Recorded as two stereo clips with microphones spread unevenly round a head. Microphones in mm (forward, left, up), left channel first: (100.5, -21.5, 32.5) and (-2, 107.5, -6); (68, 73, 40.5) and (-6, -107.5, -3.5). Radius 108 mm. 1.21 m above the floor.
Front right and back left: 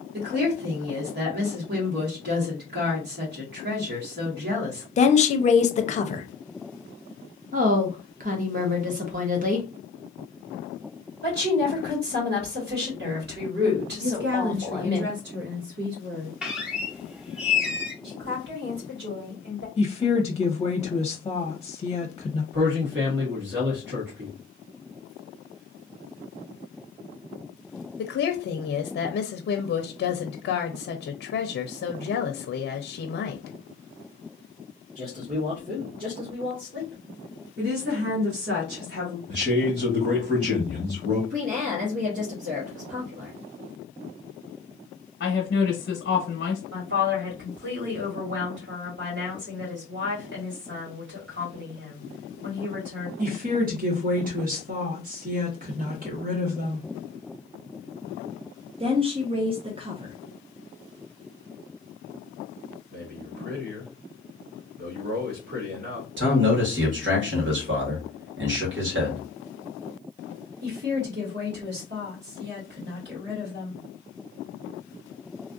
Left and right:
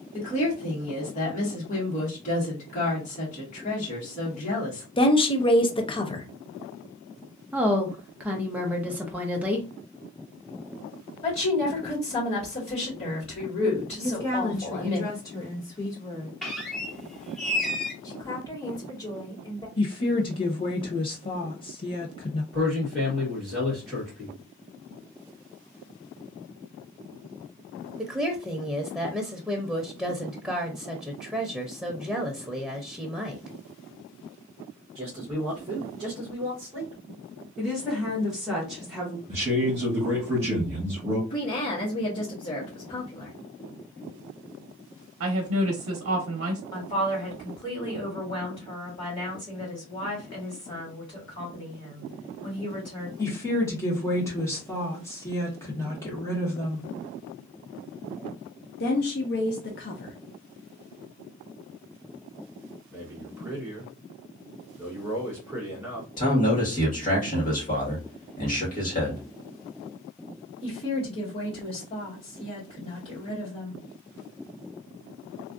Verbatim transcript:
The clear thing is that Missus Wimbush doesn't guard such a treasure so jealously. Then she raised the cover. Oh, Connie murmured disappointedly. But she never could summon up sufficient nerve to be rude to Miss so awful a minute. Addressed her in a sweet word. She clapped her hands for joy and... He feared to give way to his thoughts, yet could not... The Pershing family were zealous church people. The clear thing is that Missus Wimbush doesn't guard such a treasure so jealously as she might. Just as we want food, just as we want sleep. It is the hand of such as have... The shades of the great Virginians wrote... Queen Anne, as we have just observed, was popular. I have noticed this often myself. My father had completely overwhelmed her by announcing that his wife and his son were to accompany him when he returned. He feared to give way to his thoughts, yet could not get rid of them. Then she raised the cover. Maybe you're prettier, though you were always pretty enough. Tom noticed the abstraction of his father and shook his head. He feared to give way to his thoughts, yet could not get rid of them.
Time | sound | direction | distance
0.1 | a woman speaking | 130° left | 1.5 m
5.0 | a woman speaking | straight ahead | 0.7 m
7.5 | a woman speaking | 170° left | 0.5 m
11.2 | a woman speaking | 135° left | 2 m
14.0 | a woman speaking | 145° left | 1.5 m
16.4 | a squeak | 15° left | 0.8 m
18.0 | a woman speaking | 145° left | 2 m
19.8 | a woman speaking | 20° left | 0.7 m
22.5 | a man speaking | 160° left | 1.6 m
28.0 | a woman speaking | 35° right | 0.6 m
35.0 | a man speaking | straight behind | 1.1 m
37.6 | a woman speaking | 160° left | 1.4 m
39.3 | a man speaking | 170° right | 1.4 m
41.3 | a woman speaking | 125° left | 1.1 m
45.2 | a woman speaking | 95° right | 0.7 m
46.7 | a woman speaking | 135° left | 2.5 m
53.2 | a woman speaking | 150° left | 1.3 m
58.8 | a woman speaking | 105° left | 0.7 m
62.9 | a man speaking | 170° left | 1.0 m
66.2 | a man speaking | 125° left | 1.6 m
70.6 | a woman speaking | 135° left | 1.8 m